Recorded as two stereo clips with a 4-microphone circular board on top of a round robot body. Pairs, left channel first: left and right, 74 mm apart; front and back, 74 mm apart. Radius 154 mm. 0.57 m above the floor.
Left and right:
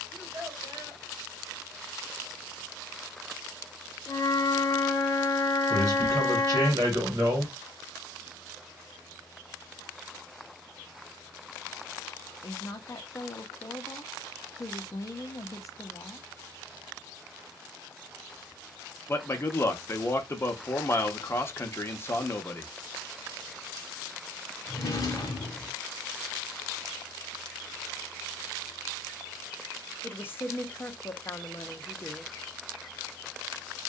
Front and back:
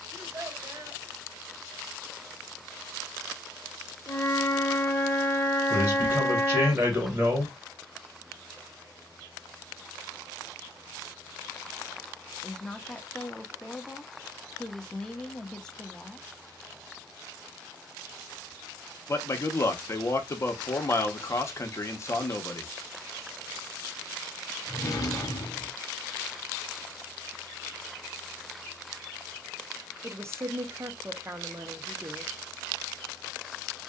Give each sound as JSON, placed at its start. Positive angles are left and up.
{"t": 0.1, "sound": "a child speaking", "azimuth_deg": -135, "distance_m": 1.5}
{"t": 4.1, "sound": "a flute", "azimuth_deg": 60, "distance_m": 0.9}
{"t": 5.7, "sound": "a man speaking", "azimuth_deg": -125, "distance_m": 1.6}
{"t": 12.4, "sound": "a woman speaking", "azimuth_deg": 75, "distance_m": 0.8}
{"t": 19.1, "sound": "a man speaking", "azimuth_deg": 40, "distance_m": 0.8}
{"t": 24.7, "sound": "a drawer", "azimuth_deg": 45, "distance_m": 0.7}
{"t": 30.0, "sound": "a woman speaking", "azimuth_deg": 140, "distance_m": 0.8}